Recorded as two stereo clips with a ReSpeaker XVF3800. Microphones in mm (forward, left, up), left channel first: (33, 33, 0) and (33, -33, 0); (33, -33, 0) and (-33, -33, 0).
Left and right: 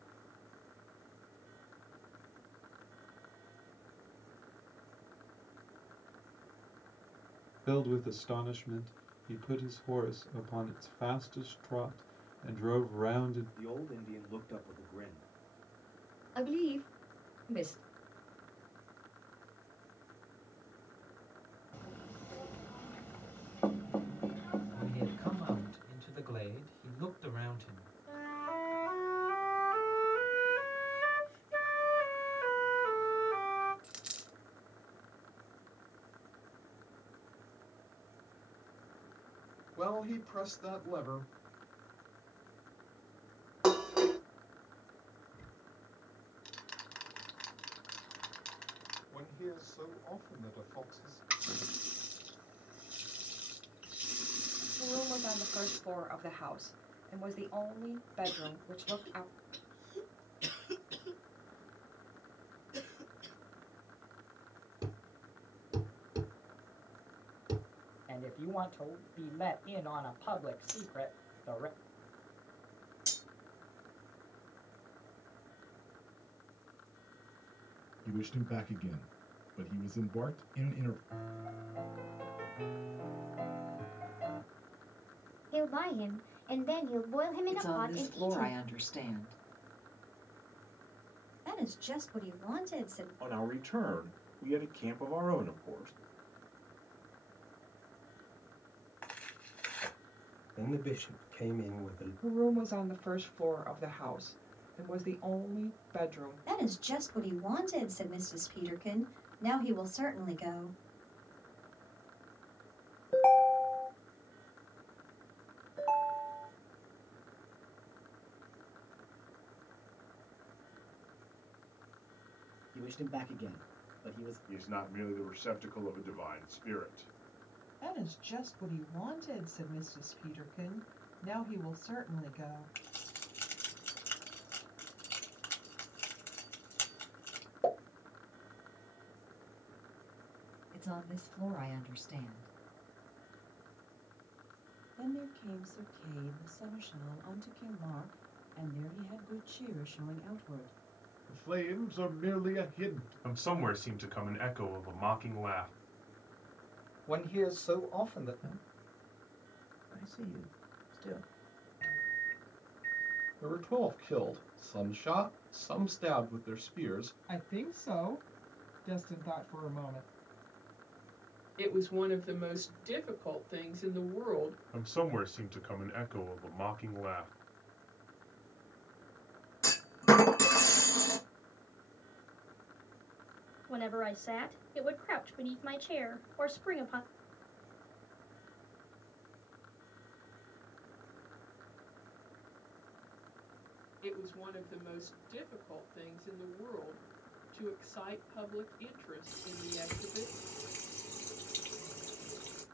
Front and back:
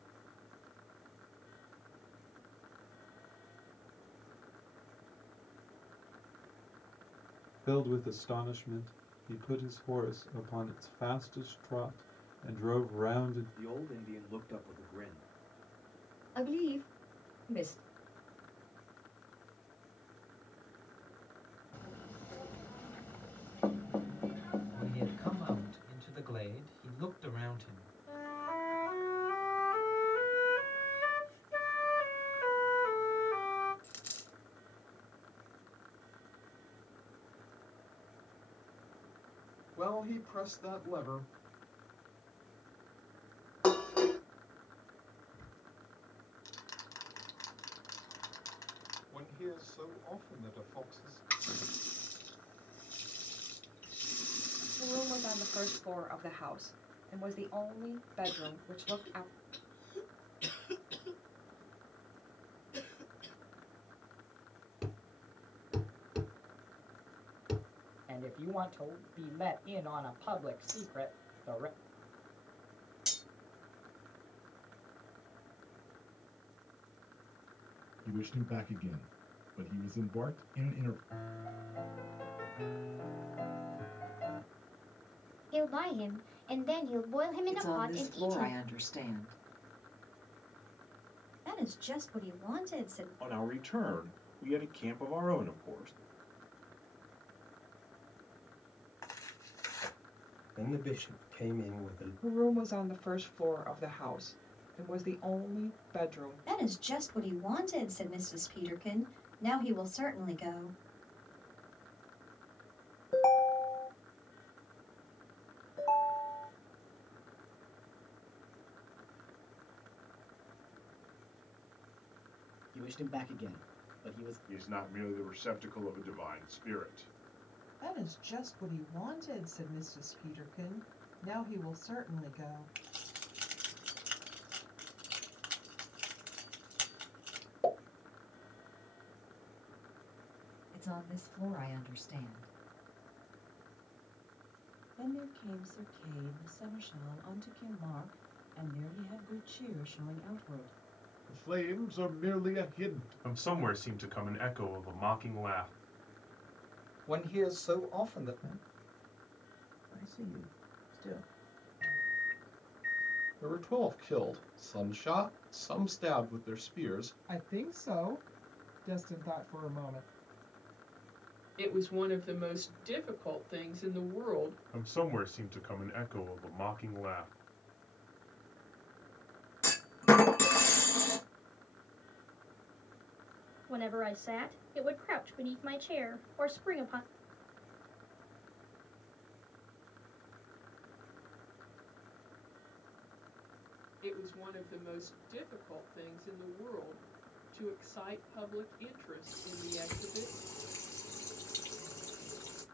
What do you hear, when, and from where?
7.7 s a man speaking: 10° left, 1.6 m
13.6 s a man speaking: 45° left, 1.6 m
16.4 s a woman speaking: 30° right, 1.2 m
21.7 s knocking: 45° left, 0.8 m
24.7 s a man speaking: 65° right, 2 m
28.1 s a flute: 30° left, 2 m
33.8 s a dropped coin: 20° right, 0.6 m
39.8 s a woman speaking: straight ahead, 1.3 m
43.6 s dishes clattering: 30° right, 0.6 m
45.3 s ticking: 15° left, 0.7 m
49.1 s a man speaking: 70° left, 1.5 m
51.3 s a running tap: 35° right, 0.6 m
54.8 s a woman speaking: 135° right, 1.1 m
58.2 s a cough: 60° right, 1.9 m
64.8 s a thud: 90° right, 1.3 m
68.1 s a man speaking: 125° left, 1.0 m
70.7 s a dropped coin: 170° right, 0.6 m
73.1 s cutlery clinking: 100° right, 0.9 m
78.0 s a man speaking: 165° left, 1.6 m
81.1 s a piano: 40° right, 1.5 m
85.5 s a woman speaking: 80° left, 1.2 m
87.5 s a woman speaking: 40° left, 1.4 m
91.5 s a woman speaking: 125° right, 2.0 m
93.2 s a man speaking: 95° right, 1.3 m
99.0 s tearing paper: 20° left, 0.7 m
100.6 s a man speaking: 55° left, 1.6 m
102.2 s a woman speaking: 65° right, 1.1 m
106.5 s a woman speaking: 65° right, 1.9 m
113.1 s a ringtone: 25° left, 0.6 m
115.8 s a ringtone: 20° right, 1.0 m
122.7 s a man speaking: 110° right, 1.1 m
124.5 s a man speaking: 60° left, 1.4 m
127.8 s a woman speaking: 35° left, 2.0 m
132.8 s keys jangling: 120° left, 0.8 m
137.6 s a pop: 85° left, 1.5 m
140.7 s a woman speaking: 35° right, 1.8 m
145.0 s a woman speaking: 60° right, 1.8 m
151.3 s a man speaking: 75° right, 0.9 m
153.2 s a man speaking: 55° right, 1.5 m
157.1 s a man speaking: 95° left, 1.1 m
158.4 s a man speaking: straight ahead, 1.4 m
161.8 s a microwave: 110° left, 0.9 m
163.4 s a man speaking: 90° right, 1.0 m
167.3 s a woman speaking: 150° left, 1.2 m
171.6 s a woman speaking: 120° right, 1.8 m
174.7 s a man speaking: 25° right, 1.0 m
179.6 s a clunk: 50° left, 0.9 m
183.7 s a woman speaking: 135° left, 1.0 m
194.0 s a woman speaking: 45° left, 1.4 m
199.3 s a running tap: 35° left, 1.4 m